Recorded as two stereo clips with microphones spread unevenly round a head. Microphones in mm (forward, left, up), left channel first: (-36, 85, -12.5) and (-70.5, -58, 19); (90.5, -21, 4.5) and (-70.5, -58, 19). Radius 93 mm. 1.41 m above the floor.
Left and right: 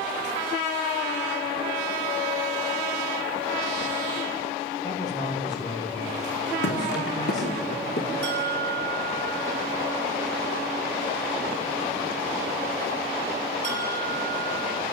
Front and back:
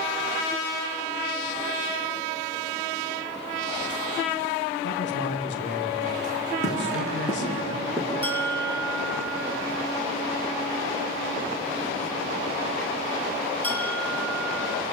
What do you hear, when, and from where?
4.8 s a man speaking: 5° left, 2.5 m
6.6 s footsteps: 70° left, 4.5 m; by 8.1 s 90° left, 5.5 m
8.2 s a bell: 70° right, 3 m